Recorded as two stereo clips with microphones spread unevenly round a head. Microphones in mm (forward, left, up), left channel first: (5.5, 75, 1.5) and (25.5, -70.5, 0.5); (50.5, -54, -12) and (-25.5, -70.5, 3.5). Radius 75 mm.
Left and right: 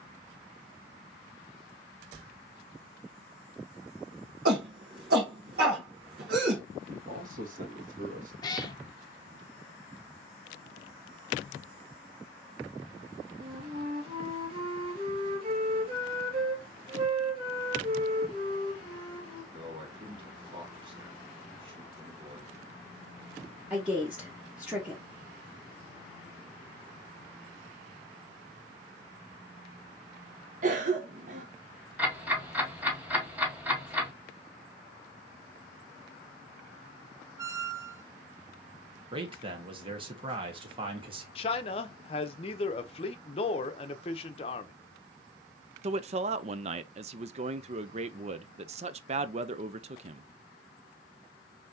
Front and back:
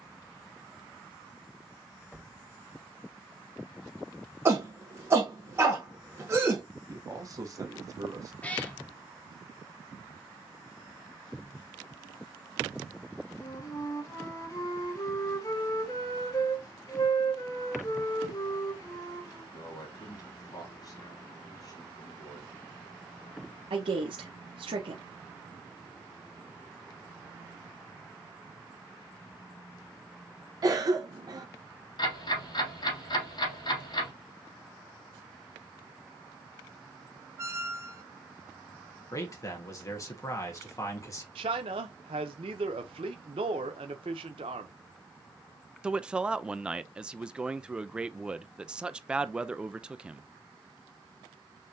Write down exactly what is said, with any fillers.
Also send it through us. I gazed, stricken. Great, then, was their surprise to find Cassini. China has neither a fleet nor an efficient army. So it fell out one night as he was going through a great wood that such bad weather overtook him.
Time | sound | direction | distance
4.5 | a shout | 110° right | 1.6 m
6.9 | a man speaking | 125° right | 1.8 m
8.4 | a cat meowing | 90° left | 0.8 m
13.4 | a flute | 25° right | 1.9 m
19.5 | a man speaking | 20° right | 3 m
23.7 | a woman speaking | 165° right | 1.1 m
30.6 | a cough | 125° right | 1.0 m
32.0 | ticking | straight ahead | 3.5 m
37.4 | a squeak | 145° right | 0.6 m
39.1 | a man speaking | 25° right | 1.4 m
41.4 | a man speaking | 155° left | 0.7 m
45.8 | a man speaking | 80° right | 0.5 m